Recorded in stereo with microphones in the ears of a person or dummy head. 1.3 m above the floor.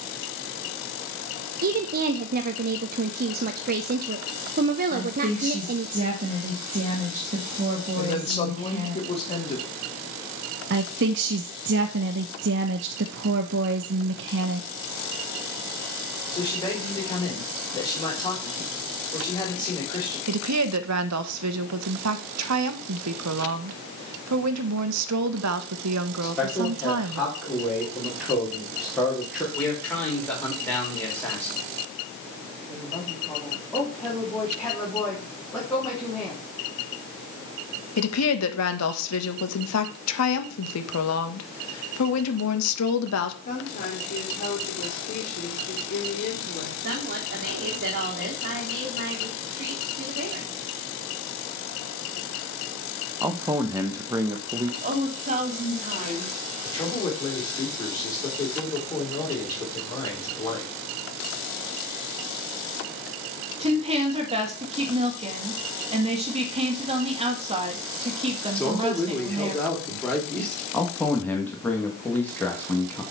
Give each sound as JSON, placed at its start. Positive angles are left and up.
{"t": 1.6, "sound": "a woman speaking", "side_deg": -45, "distance_m": 0.8}
{"t": 4.9, "sound": "a woman speaking", "side_deg": -40, "distance_m": 2.0}
{"t": 8.0, "sound": "a woman speaking", "side_deg": 35, "distance_m": 1.8}
{"t": 10.7, "sound": "a woman speaking", "side_deg": -60, "distance_m": 0.9}
{"t": 16.3, "sound": "a man speaking", "side_deg": 20, "distance_m": 3.5}
{"t": 20.3, "sound": "a woman speaking", "side_deg": -90, "distance_m": 1.1}
{"t": 26.2, "sound": "a man speaking", "side_deg": 0, "distance_m": 4.0}
{"t": 29.5, "sound": "a man speaking", "side_deg": 10, "distance_m": 4.5}
{"t": 32.7, "sound": "a woman speaking", "side_deg": 10, "distance_m": 3.5}
{"t": 38.0, "sound": "a woman speaking", "side_deg": 80, "distance_m": 1.5}
{"t": 43.5, "sound": "a woman speaking", "side_deg": 45, "distance_m": 2.5}
{"t": 46.8, "sound": "a woman speaking", "side_deg": -50, "distance_m": 2.5}
{"t": 53.2, "sound": "a man speaking", "side_deg": -15, "distance_m": 0.9}
{"t": 54.8, "sound": "a woman speaking", "side_deg": -40, "distance_m": 2.5}
{"t": 56.6, "sound": "a man speaking", "side_deg": 20, "distance_m": 4.0}
{"t": 63.6, "sound": "a woman speaking", "side_deg": -30, "distance_m": 2.0}
{"t": 68.5, "sound": "a man speaking", "side_deg": 5, "distance_m": 2.5}
{"t": 70.7, "sound": "a man speaking", "side_deg": 10, "distance_m": 1.6}